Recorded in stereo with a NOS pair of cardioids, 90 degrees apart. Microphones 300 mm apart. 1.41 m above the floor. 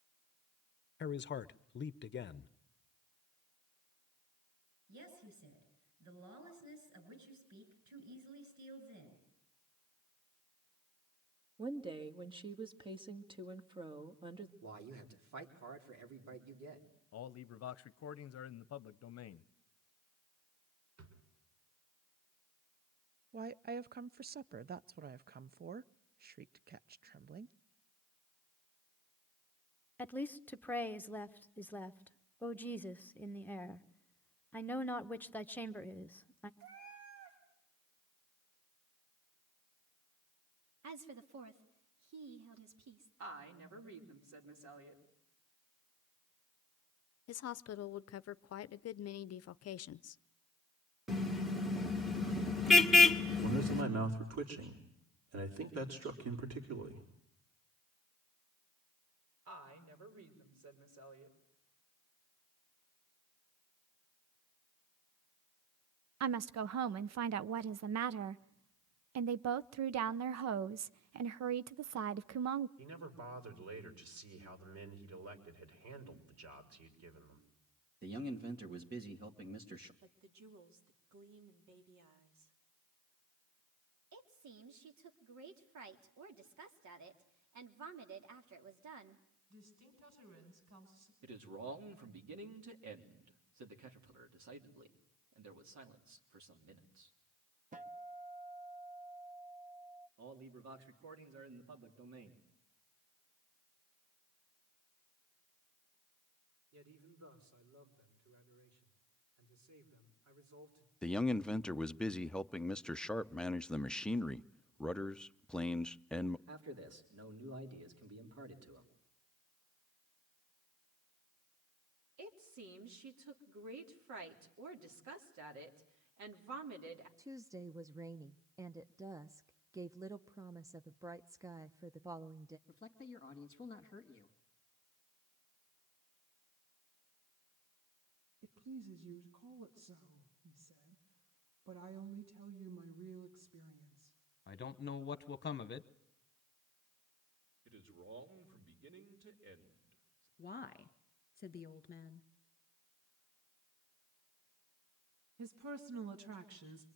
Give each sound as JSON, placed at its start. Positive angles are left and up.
{"t": 1.0, "sound": "a man speaking", "azimuth_deg": 40, "distance_m": 0.9}
{"t": 4.9, "sound": "a woman speaking", "azimuth_deg": -70, "distance_m": 9.5}
{"t": 11.6, "sound": "a woman speaking", "azimuth_deg": -15, "distance_m": 1.9}
{"t": 14.6, "sound": "a man speaking", "azimuth_deg": -65, "distance_m": 4.0}
{"t": 17.1, "sound": "a man speaking", "azimuth_deg": 55, "distance_m": 0.9}
{"t": 21.0, "sound": "a drawer", "azimuth_deg": -60, "distance_m": 5.5}
{"t": 23.3, "sound": "a woman speaking", "azimuth_deg": -30, "distance_m": 0.6}
{"t": 30.0, "sound": "a woman speaking", "azimuth_deg": 5, "distance_m": 1.3}
{"t": 36.6, "sound": "a cat meowing", "azimuth_deg": -70, "distance_m": 6.5}
{"t": 40.8, "sound": "a woman speaking", "azimuth_deg": -60, "distance_m": 2.5}
{"t": 43.2, "sound": "a woman speaking", "azimuth_deg": -65, "distance_m": 5.0}
{"t": 47.3, "sound": "a woman speaking", "azimuth_deg": 55, "distance_m": 0.7}
{"t": 51.1, "sound": "a car horn", "azimuth_deg": 0, "distance_m": 2.0}
{"t": 53.4, "sound": "a man speaking", "azimuth_deg": -55, "distance_m": 4.0}
{"t": 59.5, "sound": "a woman speaking", "azimuth_deg": -70, "distance_m": 7.0}
{"t": 66.2, "sound": "a woman speaking", "azimuth_deg": -60, "distance_m": 0.8}
{"t": 72.8, "sound": "a man speaking", "azimuth_deg": -65, "distance_m": 6.5}
{"t": 78.0, "sound": "a man speaking", "azimuth_deg": -30, "distance_m": 2.5}
{"t": 80.0, "sound": "a woman speaking", "azimuth_deg": -65, "distance_m": 3.0}
{"t": 84.1, "sound": "a woman speaking", "azimuth_deg": -70, "distance_m": 3.0}
{"t": 89.5, "sound": "a woman speaking", "azimuth_deg": -60, "distance_m": 6.0}
{"t": 91.2, "sound": "a man speaking", "azimuth_deg": -65, "distance_m": 3.5}
{"t": 97.7, "sound": "a guitar", "azimuth_deg": -25, "distance_m": 1.4}
{"t": 100.2, "sound": "a man speaking", "azimuth_deg": -60, "distance_m": 3.5}
{"t": 106.7, "sound": "a man speaking", "azimuth_deg": -65, "distance_m": 5.5}
{"t": 111.0, "sound": "a man speaking", "azimuth_deg": 5, "distance_m": 0.7}
{"t": 116.5, "sound": "a man speaking", "azimuth_deg": -55, "distance_m": 3.5}
{"t": 122.2, "sound": "a woman speaking", "azimuth_deg": -65, "distance_m": 3.5}
{"t": 127.2, "sound": "a woman speaking", "azimuth_deg": -10, "distance_m": 0.8}
{"t": 132.7, "sound": "a man speaking", "azimuth_deg": 15, "distance_m": 2.5}
{"t": 138.4, "sound": "a woman speaking", "azimuth_deg": -65, "distance_m": 2.5}
{"t": 144.5, "sound": "a man speaking", "azimuth_deg": 35, "distance_m": 1.3}
{"t": 147.7, "sound": "a man speaking", "azimuth_deg": -40, "distance_m": 3.5}
{"t": 150.4, "sound": "a woman speaking", "azimuth_deg": 30, "distance_m": 1.7}
{"t": 155.4, "sound": "a woman speaking", "azimuth_deg": -65, "distance_m": 2.5}